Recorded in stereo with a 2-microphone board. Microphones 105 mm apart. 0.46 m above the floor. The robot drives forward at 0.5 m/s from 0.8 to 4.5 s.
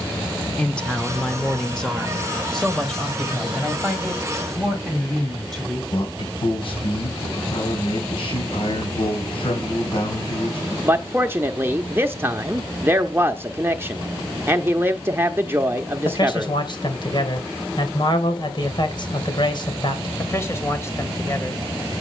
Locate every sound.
0.6 s a woman speaking: 10° left (ahead or behind), 0.8 m; by 5.8 s 5° left (ahead or behind), 2.5 m
5.9 s a man speaking: 60° left (ahead or behind), 4 m
10.8 s a man speaking: 25° right (ahead or behind), 0.8 m
16.1 s a man speaking: 50° left (ahead or behind), 2.5 m
20.2 s a man speaking: 25° left (ahead or behind), 2 m